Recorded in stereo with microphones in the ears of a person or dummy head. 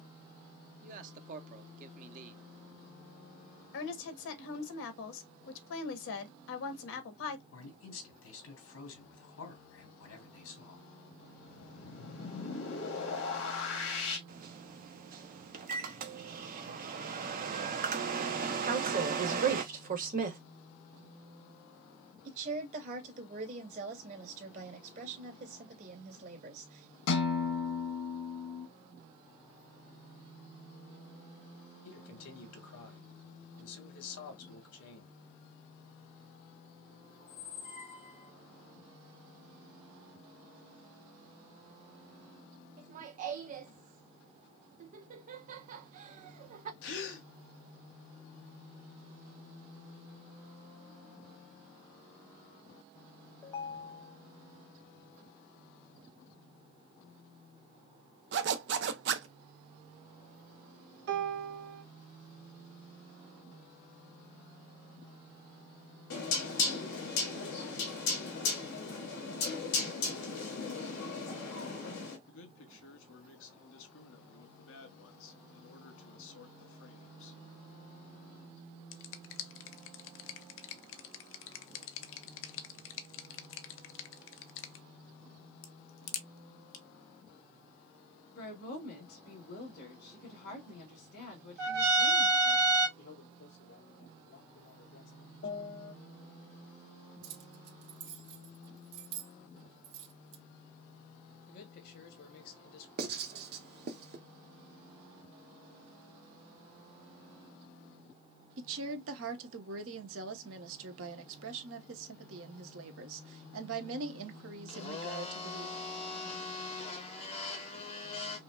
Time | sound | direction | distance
0.8 | a man speaking | 45° right (ahead or behind) | 0.7 m
3.7 | a woman speaking | 75° left (ahead or behind) | 0.9 m
7.5 | a man speaking | 70° left (ahead or behind) | 3 m
11.2 | a whoosh | 80° left | 1.4 m
14.3 | a microwave | 45° right (ahead or behind) | 0.5 m
18.6 | a woman speaking | 45° right (ahead or behind) | 0.9 m
22.2 | a woman speaking | 50° right (ahead or behind) | 2.5 m
27.1 | a guitar | 75° left (ahead or behind) | 1.1 m
31.9 | a man speaking | 80° left | 1.5 m
37.2 | a squeak | 35° left (ahead or behind) | 0.8 m
42.8 | laughter | 45° right (ahead or behind) | 0.6 m
46.8 | a gasp | 50° left (ahead or behind) | 1.0 m
53.4 | a ringtone | 15° left (ahead or behind) | 0.8 m
58.3 | a zipper | 60° right (ahead or behind) | 0.5 m
61.1 | a piano | 65° right (ahead or behind) | 0.7 m
66.1 | knocking | 65° left (ahead or behind) | 1.9 m
72.3 | a man speaking | 80° left | 1.3 m
78.9 | a finger snap | 55° left (ahead or behind) | 0.6 m
85.6 | a crack | 70° left (ahead or behind) | 0.8 m
88.3 | a woman speaking | 45° left (ahead or behind) | 2.5 m
91.6 | a trumpet | 60° right (ahead or behind) | 1.5 m
93.0 | a man speaking | 60° left (ahead or behind) | 2.0 m
95.4 | a piano | 45° left (ahead or behind) | 1.6 m
97.2 | keys jangling | 70° right (ahead or behind) | 1.5 m
101.5 | a man speaking | 65° left (ahead or behind) | 1.2 m
103.0 | writing | 55° right (ahead or behind) | 0.8 m
108.6 | a woman speaking | 70° right (ahead or behind) | 1.0 m
114.7 | a blender | 20° left (ahead or behind) | 1.1 m